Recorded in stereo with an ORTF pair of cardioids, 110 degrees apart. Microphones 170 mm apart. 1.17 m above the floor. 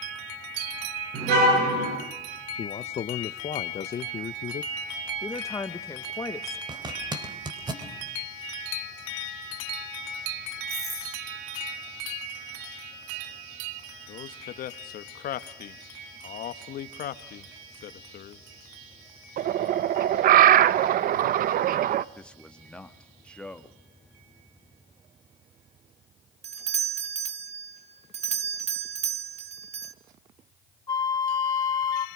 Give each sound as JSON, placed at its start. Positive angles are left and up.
{"t": 1.1, "sound": "a car horn", "azimuth_deg": -70, "distance_m": 10.0}
{"t": 2.6, "sound": "a man speaking", "azimuth_deg": 40, "distance_m": 0.9}
{"t": 5.2, "sound": "a woman speaking", "azimuth_deg": 20, "distance_m": 1.6}
{"t": 6.7, "sound": "a zipper", "azimuth_deg": -25, "distance_m": 3.5}
{"t": 10.7, "sound": "a doorbell", "azimuth_deg": -65, "distance_m": 6.5}
{"t": 14.1, "sound": "a man speaking", "azimuth_deg": 60, "distance_m": 1.4}
{"t": 19.4, "sound": "a bird", "azimuth_deg": -55, "distance_m": 0.7}
{"t": 22.1, "sound": "a man speaking", "azimuth_deg": 5, "distance_m": 1.7}
{"t": 26.4, "sound": "a doorbell", "azimuth_deg": -40, "distance_m": 1.2}
{"t": 30.9, "sound": "a flute", "azimuth_deg": 20, "distance_m": 0.5}